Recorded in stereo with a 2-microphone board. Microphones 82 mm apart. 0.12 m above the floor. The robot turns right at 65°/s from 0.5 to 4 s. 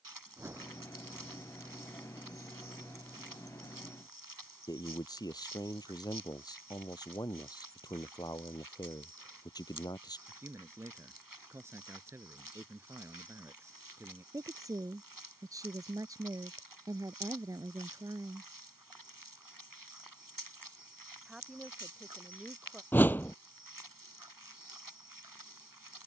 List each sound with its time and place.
0.4 s a whoosh: 30° right (ahead or behind); by 0.8 s 15° right (ahead or behind)
4.7 s a man speaking: 55° left (ahead or behind)
10.3 s a man speaking: 35° right (ahead or behind)
14.3 s a woman speaking: 45° right (ahead or behind)
21.2 s a woman speaking: 10° right (ahead or behind)
22.9 s a whoosh: 25° left (ahead or behind)